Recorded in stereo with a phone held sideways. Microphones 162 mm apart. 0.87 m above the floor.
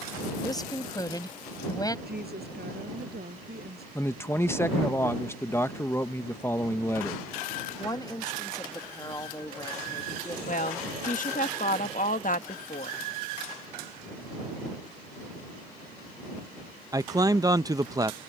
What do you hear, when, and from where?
0.4 s a woman speaking: 25° left (ahead or behind)
2.0 s a woman speaking: 90° right
4.0 s a man speaking: 15° left (ahead or behind)
7.8 s a woman speaking: 25° left (ahead or behind)
10.5 s a woman speaking: 55° left (ahead or behind)
16.9 s a man speaking: 20° right (ahead or behind)